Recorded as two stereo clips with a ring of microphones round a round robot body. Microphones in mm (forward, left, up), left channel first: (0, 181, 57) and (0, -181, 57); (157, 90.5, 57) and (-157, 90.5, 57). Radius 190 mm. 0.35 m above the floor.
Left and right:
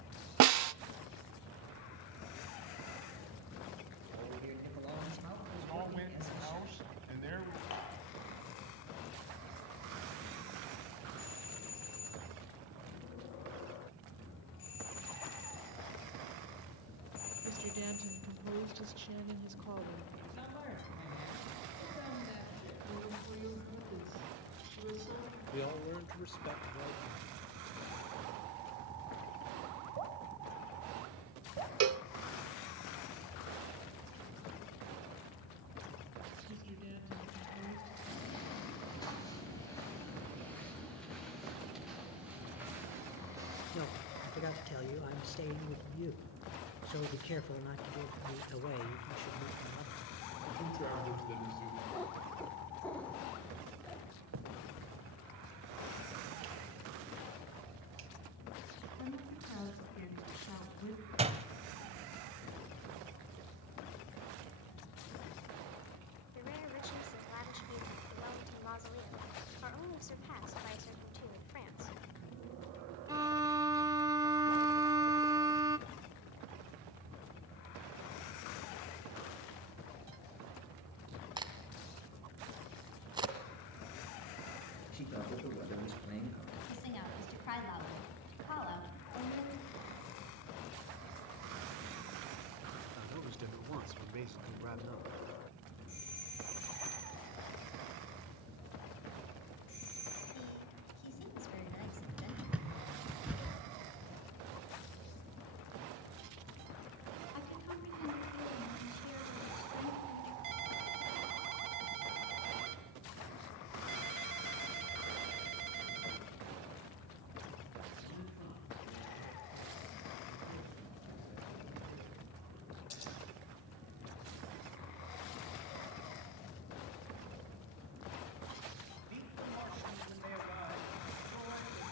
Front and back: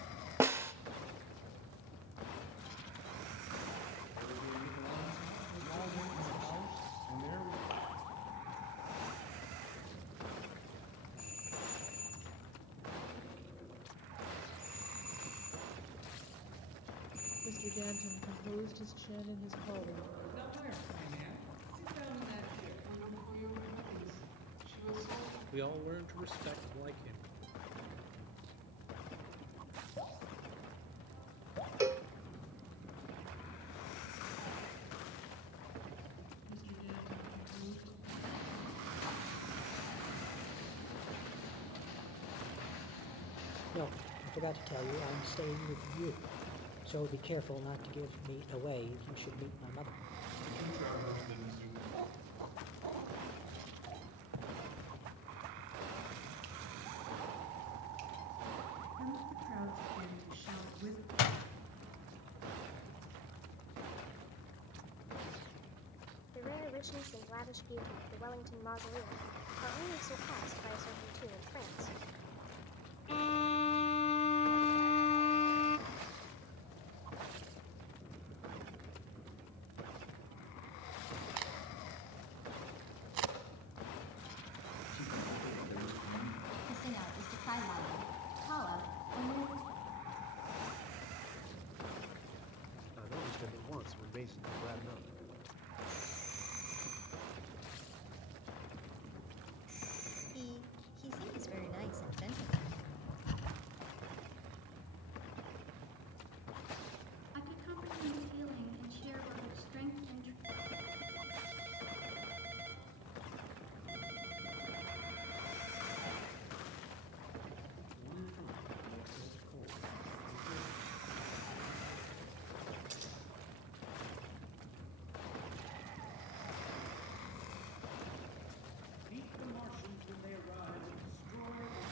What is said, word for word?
Mister Danton composed his chin in his collar. Somewhere, man. Put down that shit. Well, for your brothers. She was so... We all learned to respect Viking. Mister Danton composed. No, I forgot to tell you, I'm staying with you. So be careful not to give me away if you should meet my mother. Two travels, then Mister Then the crowds begin to shout with them. The rare richness and lavish beauty of the Wellington Mausoleum are only surpassed by a certain tour in France. She thought that the weather was playing her. To sing out is to cry louder. To call out only... I noticed him at once when Mason told Radnor. He... he seems very nice and gentle. I can comprehend the feelings and share both its strength and truth. One in front, four sets forward. Rehearsal. Meet the Martians when they arrive and destroy the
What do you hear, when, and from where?
0.4 s a snare drum: 100° right, 0.5 m
4.1 s a man speaking: 45° right, 8 m
5.6 s a man speaking: 80° right, 2.5 m
7.7 s dishes clattering: 35° left, 6 m
11.2 s a doorbell: 65° left, 4.5 m
17.4 s a woman speaking: 75° right, 1.7 m
20.3 s a man speaking: 120° left, 9.5 m
22.9 s a woman speaking: 150° right, 3.5 m
25.5 s a man speaking: 140° left, 1.6 m
30.0 s dripping: 75° right, 2.5 m
31.8 s a cowbell: 105° right, 0.5 m
36.5 s a woman speaking: 20° right, 5.5 m
38.0 s footsteps: 15° left, 9 m; by 43.6 s 10° right, 7.5 m
43.7 s a man speaking: 65° left, 1.7 m
50.5 s a man speaking: 155° left, 9.5 m
51.9 s a cat meowing: 175° left, 2.5 m
54.3 s a finger snap: 140° right, 3 m
59.0 s a woman speaking: 130° left, 4 m
61.2 s a door slam: 15° right, 1.3 m
66.3 s a woman speaking: 75° left, 1.2 m
73.1 s a violin: 25° right, 0.6 m
81.4 s a crack: 170° right, 2 m
84.9 s a man speaking: 25° left, 9 m
86.7 s a woman speaking: 80° left, 3.5 m
93.0 s a man speaking: 90° right, 1.2 m
95.9 s a doorbell: 90° left, 9.5 m
100.3 s a woman speaking: 90° left, 2.5 m
101.7 s a cupboard door: 5° right, 1.9 m
107.3 s a woman speaking: 130° left, 5 m
110.4 s a ringtone: 100° right, 1.2 m
118.0 s a man speaking: 60° left, 6.5 m
122.9 s scissors: 115° left, 8.5 m
129.1 s a man speaking: 70° right, 5 m